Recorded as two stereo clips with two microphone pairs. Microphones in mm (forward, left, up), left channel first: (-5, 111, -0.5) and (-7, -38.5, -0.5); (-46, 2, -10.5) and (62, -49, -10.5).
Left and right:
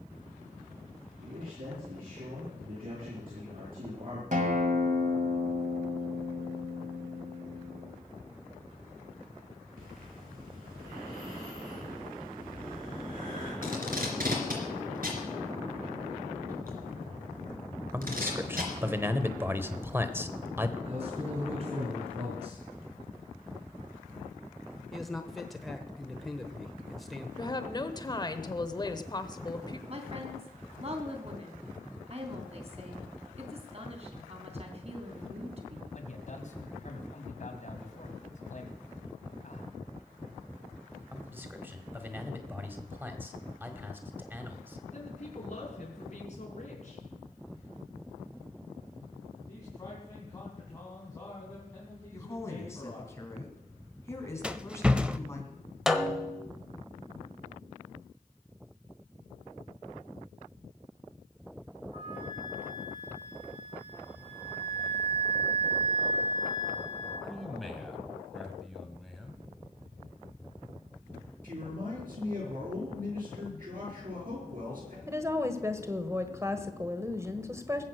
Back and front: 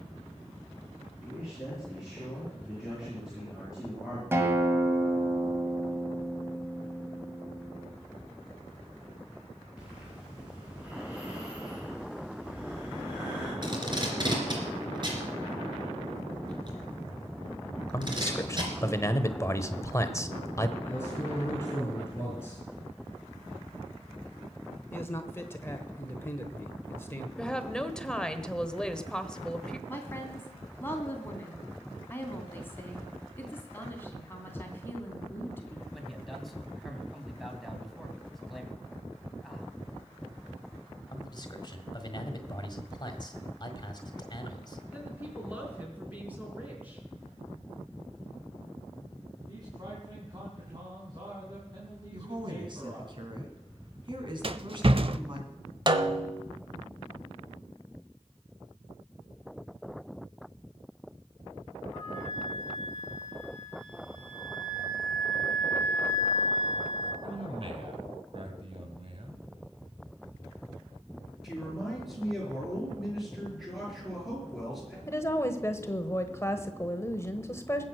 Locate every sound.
1.2 s a man speaking: 110° right, 7.5 m
4.3 s a guitar: 90° right, 1.8 m
9.8 s breathing: 105° right, 8 m
13.6 s tape being pulled: 75° right, 3 m
17.9 s a man speaking: 160° right, 1.0 m
20.8 s a man speaking: 135° right, 4.5 m
24.9 s a man speaking: 170° left, 1.1 m
27.4 s a woman speaking: 80° left, 1.0 m
29.9 s a woman speaking: 135° right, 2.5 m
35.9 s a man speaking: 65° left, 2.5 m
41.1 s a man speaking: 165° right, 1.8 m
44.9 s a woman speaking: 50° left, 4.5 m
49.5 s a man speaking: 25° left, 3 m
52.1 s a woman speaking: 20° left, 3.5 m
54.4 s a rattle: 5° right, 0.6 m
55.9 s a snare drum: 5° right, 1.0 m
61.9 s a flute: 105° right, 9.5 m
67.2 s a man speaking: straight ahead, 2 m
71.4 s a man speaking: 115° right, 6 m
75.1 s a woman speaking: 150° right, 1.2 m